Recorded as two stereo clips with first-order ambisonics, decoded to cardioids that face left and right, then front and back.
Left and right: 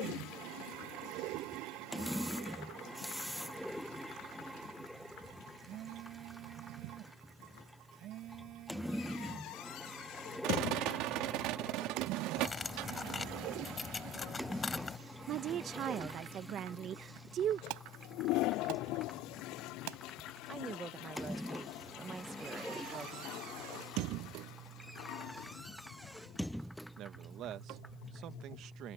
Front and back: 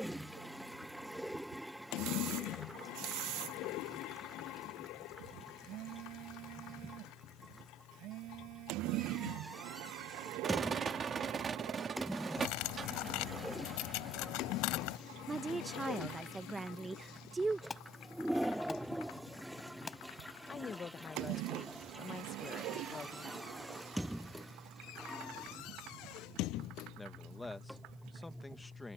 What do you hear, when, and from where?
5.6 s a phone buzzing: 140° right
10.4 s a rattle: 110° right
12.4 s cutlery clinking: 15° left
15.3 s a woman speaking: 105° right
17.7 s an alarm: 75° right
20.5 s a woman speaking: 40° right
27.0 s a man speaking: 75° right